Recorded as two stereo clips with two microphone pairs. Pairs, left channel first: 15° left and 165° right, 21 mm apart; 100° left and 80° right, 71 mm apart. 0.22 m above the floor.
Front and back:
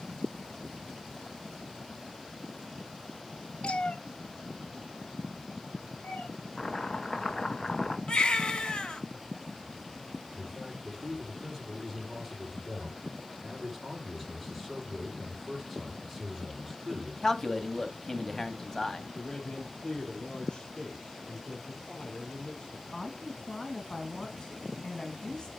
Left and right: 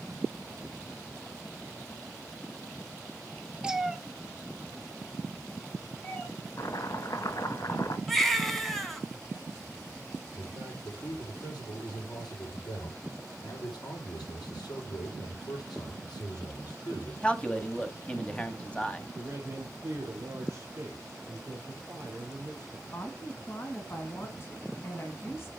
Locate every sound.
3.6 s a cat meowing: 10° right, 0.6 m; by 6.3 s 25° left, 2 m
6.6 s chopping: 70° left, 1.0 m
8.1 s a baby crying: 10° left, 1.7 m
10.3 s a man speaking: 95° left, 5.5 m
17.2 s a man speaking: 40° left, 1.1 m
19.1 s a man speaking: 25° right, 3 m
22.9 s a woman speaking: 55° left, 2 m